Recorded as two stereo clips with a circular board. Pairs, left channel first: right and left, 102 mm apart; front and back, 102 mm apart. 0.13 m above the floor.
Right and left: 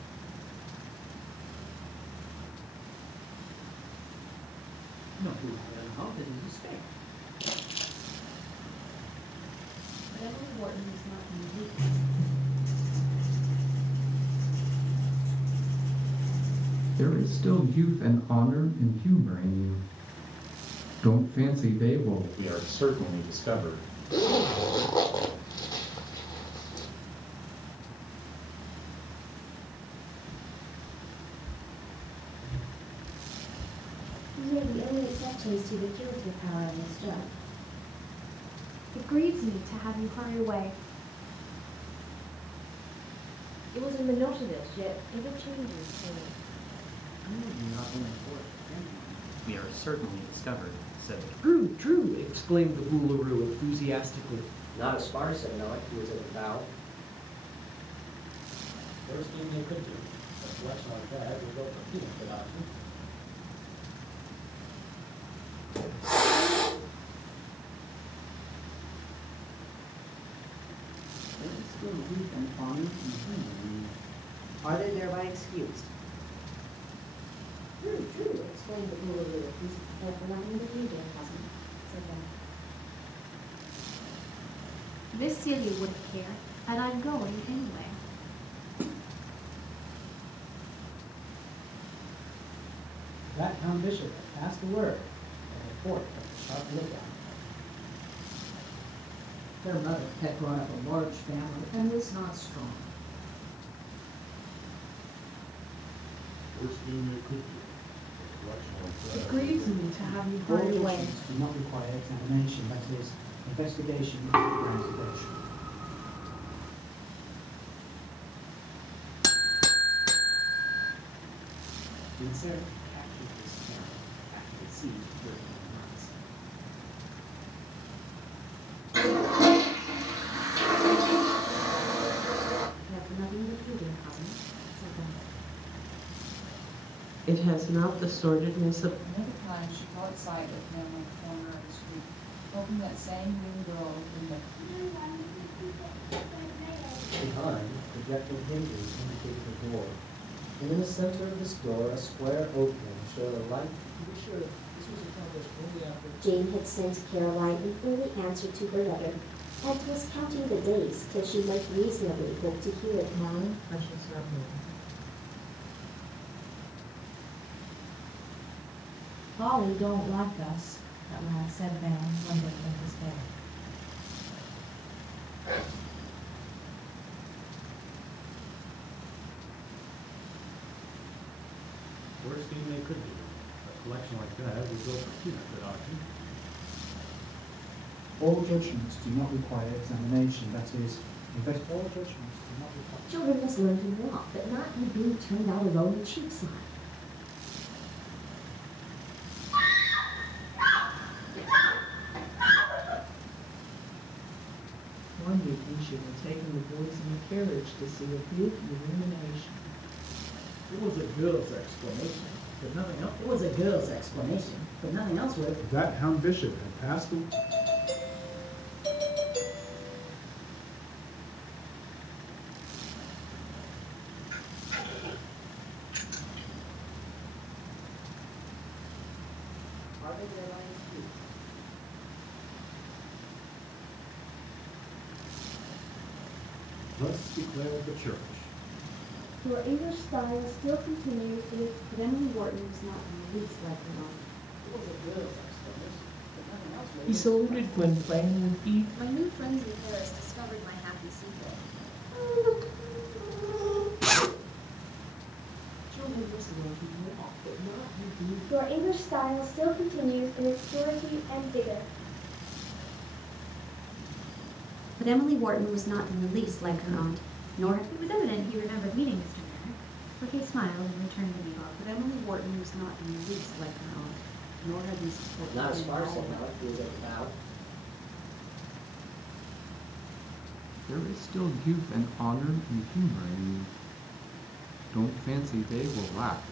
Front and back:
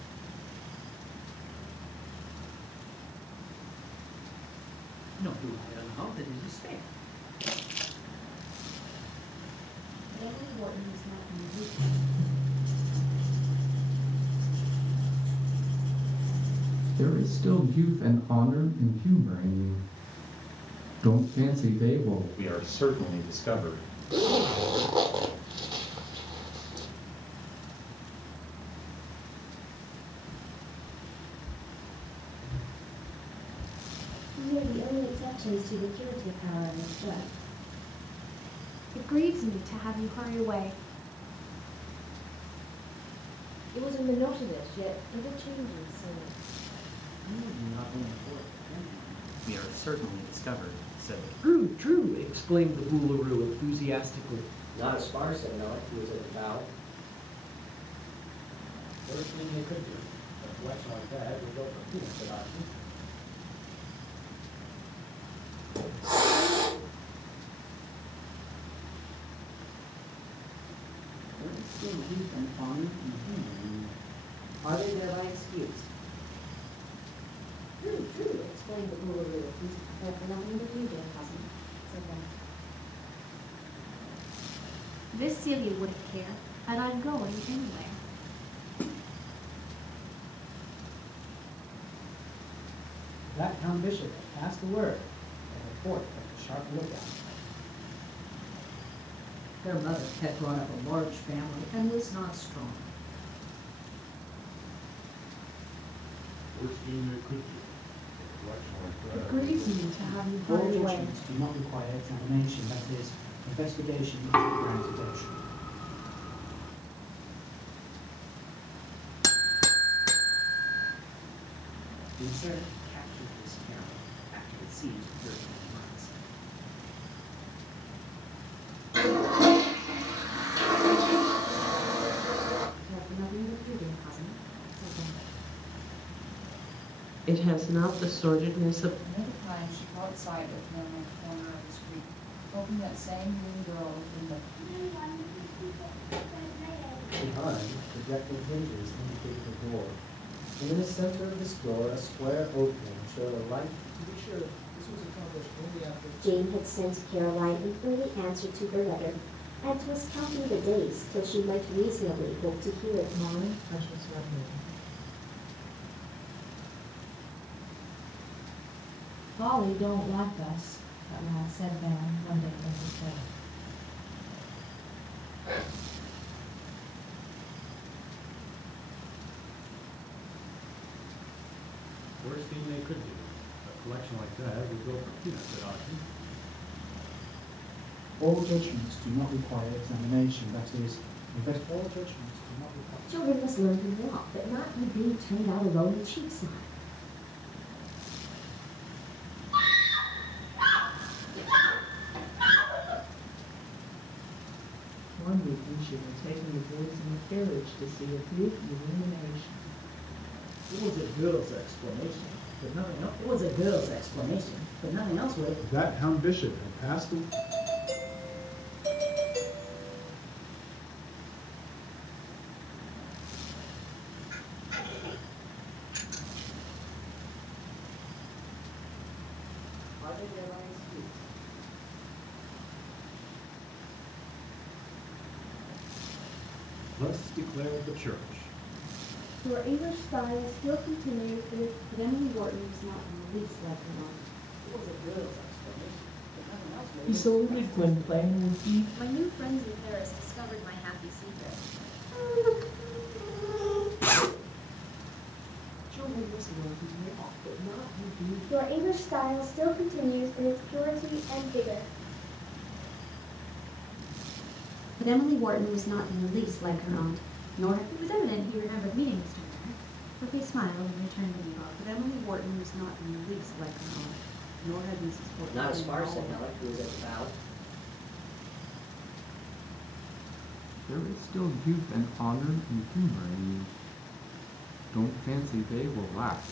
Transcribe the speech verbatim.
No, di ba kaya now that is a step. Alam mo, water is not music. There is still youth and honor and humor in you. Don't fancy Beowulf. We are certainly discovered. We are the only exceptions to the curative power in this drug. It grieves me to have you hurry away. It was a monotonous yet ever-changing thing. Not only for it, thank you. We are certainly discovered, said the True, true, exclaimed the Boolaroo enthusiastically. Not as far as I know it, he was at a bow. Worst thing they could do, but what's not bad will go for peanuts at auction. There is still youth and honor and humor. Are they thereby excused? True, true, exclaimed the Boolaroo. He's prepared for nothing but you, dear cousin, said Ben. Miss Celia wouldn't care, and I'm going anyway. That town bishop had passed the word that the fort kept a sharp lookout. Their mother had brought up a large family and was not strong. Worst thing they could do. It grieves me to have you hurry away. Auditions do not require examination, that is, investigation is the grand approach. Insert Captain Discount after the seeds appear in months. Prepare for nothing but you, dear cousin, said Ben. It has not the sordidness of... Many times she caught sight of him on the corner of the street, hoping that same young girl in the behind, projecting hinges indicated a door. And in the center of this door, a square opening showed a light. To be sure, this was accomplished only after... Jane had sent Caroline an early answer to her letter, and was counting the days till she might reasonably hope to hear it. Mine, precious lovely. Polly don't like us, at last said Ben, wondering in his bed. Worst thing they could do. A collection like that would go for peanuts at auction. All judgments do not require examination, that is, invest all judgments do not require... Children must learn to walk, but not be being turned out alone in Cheapside. One week we should have taken the boys in the carriage to see a big illumination. It was a girl's explanation, but nothing else. It was a girl's explanation, but nothing else would. That hound bishop had passed the... Are they there by excuse? Thus declared the church. Your English style still continues with, but Emily Wharton is not in the least like her mother. It was a girl's explanation, but nothing else would. Disordered when playing with deep. My new friends in Paris discovered my happy secret. Children must learn to walk, but not with deep. Your English style still continues in its purity and vigor. But Emily Wharton was not in the least like her aunt, nor it was evident he remembered meeting Mister Bennet, for he smiled and returned the remark. But Emily Wharton was not in the least like her aunt, nor had Missus Wharton... Not as far as I know it, he was at the bow. There is still youth and honor and humor in you. Don't fancy they will laugh.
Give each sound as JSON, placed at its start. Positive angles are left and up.
{"t": 5.2, "sound": "a man speaking", "azimuth_deg": 90, "distance_m": 2.5}
{"t": 7.4, "sound": "crumpling", "azimuth_deg": -75, "distance_m": 0.8}
{"t": 10.1, "sound": "a woman speaking", "azimuth_deg": -175, "distance_m": 3.5}
{"t": 11.8, "sound": "writing", "azimuth_deg": -155, "distance_m": 2.5}
{"t": 17.0, "sound": "a man speaking", "azimuth_deg": 160, "distance_m": 2.0}
{"t": 22.4, "sound": "a man speaking", "azimuth_deg": 60, "distance_m": 3.0}
{"t": 24.1, "sound": "a zipper", "azimuth_deg": -140, "distance_m": 1.3}
{"t": 29.7, "sound": "footsteps", "azimuth_deg": 45, "distance_m": 3.0}
{"t": 34.4, "sound": "a woman speaking", "azimuth_deg": 145, "distance_m": 2.5}
{"t": 39.0, "sound": "a woman speaking", "azimuth_deg": 100, "distance_m": 1.1}
{"t": 43.7, "sound": "a woman speaking", "azimuth_deg": 25, "distance_m": 2.5}
{"t": 47.2, "sound": "a man speaking", "azimuth_deg": 175, "distance_m": 1.7}
{"t": 49.5, "sound": "a man speaking", "azimuth_deg": -35, "distance_m": 1.2}
{"t": 51.4, "sound": "a woman speaking", "azimuth_deg": 135, "distance_m": 1.2}
{"t": 54.8, "sound": "a man speaking", "azimuth_deg": 175, "distance_m": 3.5}
{"t": 59.1, "sound": "a man speaking", "azimuth_deg": 60, "distance_m": 3.5}
{"t": 65.7, "sound": "a hiss", "azimuth_deg": -165, "distance_m": 2.0}
{"t": 71.4, "sound": "a man speaking", "azimuth_deg": 145, "distance_m": 3.5}
{"t": 74.6, "sound": "a man speaking", "azimuth_deg": 180, "distance_m": 3.5}
{"t": 77.8, "sound": "a woman speaking", "azimuth_deg": 45, "distance_m": 4.0}
{"t": 79.9, "sound": "a woman speaking", "azimuth_deg": 60, "distance_m": 5.0}
{"t": 85.1, "sound": "a woman speaking", "azimuth_deg": -135, "distance_m": 1.3}
{"t": 88.8, "sound": "a snare drum", "azimuth_deg": 50, "distance_m": 0.6}
{"t": 93.3, "sound": "a man speaking", "azimuth_deg": 65, "distance_m": 3.5}
{"t": 99.6, "sound": "a woman speaking", "azimuth_deg": 90, "distance_m": 1.4}
{"t": 106.5, "sound": "a man speaking", "azimuth_deg": 110, "distance_m": 6.0}
{"t": 109.1, "sound": "a woman speaking", "azimuth_deg": 160, "distance_m": 2.5}
{"t": 110.5, "sound": "a man speaking", "azimuth_deg": 120, "distance_m": 6.5}
{"t": 114.2, "sound": "knocking", "azimuth_deg": 50, "distance_m": 0.7}
{"t": 119.2, "sound": "a buzzer", "azimuth_deg": -50, "distance_m": 0.6}
{"t": 122.2, "sound": "a man speaking", "azimuth_deg": 90, "distance_m": 5.0}
{"t": 128.9, "sound": "a toilet flushing", "azimuth_deg": 135, "distance_m": 1.6}
{"t": 132.8, "sound": "a woman speaking", "azimuth_deg": 145, "distance_m": 1.9}
{"t": 137.3, "sound": "a woman speaking", "azimuth_deg": 105, "distance_m": 1.6}
{"t": 139.0, "sound": "a woman speaking", "azimuth_deg": 120, "distance_m": 6.0}
{"t": 144.5, "sound": "a child speaking", "azimuth_deg": 110, "distance_m": 4.0}
{"t": 147.2, "sound": "a man speaking", "azimuth_deg": 55, "distance_m": 4.5}
{"t": 154.0, "sound": "a man speaking", "azimuth_deg": 70, "distance_m": 2.5}
{"t": 156.2, "sound": "a woman speaking", "azimuth_deg": 125, "distance_m": 4.5}
{"t": 163.1, "sound": "a woman speaking", "azimuth_deg": -155, "distance_m": 3.0}
{"t": 169.4, "sound": "a woman speaking", "azimuth_deg": 15, "distance_m": 2.5}
{"t": 175.4, "sound": "whispering", "azimuth_deg": 145, "distance_m": 4.0}
{"t": 182.2, "sound": "a man speaking", "azimuth_deg": 130, "distance_m": 1.3}
{"t": 188.2, "sound": "a man speaking", "azimuth_deg": 150, "distance_m": 4.5}
{"t": 191.7, "sound": "a man speaking", "azimuth_deg": -25, "distance_m": 2.5}
{"t": 193.1, "sound": "a woman speaking", "azimuth_deg": 35, "distance_m": 1.5}
{"t": 199.5, "sound": "a scream", "azimuth_deg": 145, "distance_m": 4.0}
{"t": 205.2, "sound": "a woman speaking", "azimuth_deg": 0, "distance_m": 1.6}
{"t": 210.7, "sound": "a man speaking", "azimuth_deg": 155, "distance_m": 1.4}
{"t": 213.2, "sound": "a man speaking", "azimuth_deg": 140, "distance_m": 1.7}
{"t": 215.6, "sound": "a man speaking", "azimuth_deg": -35, "distance_m": 1.6}
{"t": 217.3, "sound": "a doorbell", "azimuth_deg": 120, "distance_m": 6.0}
{"t": 224.3, "sound": "a camera shutter", "azimuth_deg": 130, "distance_m": 5.5}
{"t": 230.0, "sound": "a man speaking", "azimuth_deg": 115, "distance_m": 6.0}
{"t": 237.0, "sound": "a man speaking", "azimuth_deg": -105, "distance_m": 1.4}
{"t": 239.4, "sound": "a woman speaking", "azimuth_deg": 70, "distance_m": 5.0}
{"t": 241.9, "sound": "a woman speaking", "azimuth_deg": 150, "distance_m": 4.5}
{"t": 244.6, "sound": "a man speaking", "azimuth_deg": 120, "distance_m": 5.5}
{"t": 247.1, "sound": "a woman speaking", "azimuth_deg": 5, "distance_m": 2.0}
{"t": 248.9, "sound": "a woman speaking", "azimuth_deg": 60, "distance_m": 1.5}
{"t": 252.1, "sound": "laughter", "azimuth_deg": 85, "distance_m": 1.4}
{"t": 254.0, "sound": "a zipper", "azimuth_deg": -10, "distance_m": 0.7}
{"t": 255.9, "sound": "a woman speaking", "azimuth_deg": 100, "distance_m": 3.0}
{"t": 258.5, "sound": "a woman speaking", "azimuth_deg": 130, "distance_m": 4.0}
{"t": 265.0, "sound": "a woman speaking", "azimuth_deg": 0, "distance_m": 2.0}
{"t": 267.9, "sound": "a woman speaking", "azimuth_deg": -30, "distance_m": 1.4}
{"t": 271.8, "sound": "a woman speaking", "azimuth_deg": 135, "distance_m": 1.5}
{"t": 275.5, "sound": "a man speaking", "azimuth_deg": 85, "distance_m": 4.5}
{"t": 280.9, "sound": "a man speaking", "azimuth_deg": 10, "distance_m": 1.0}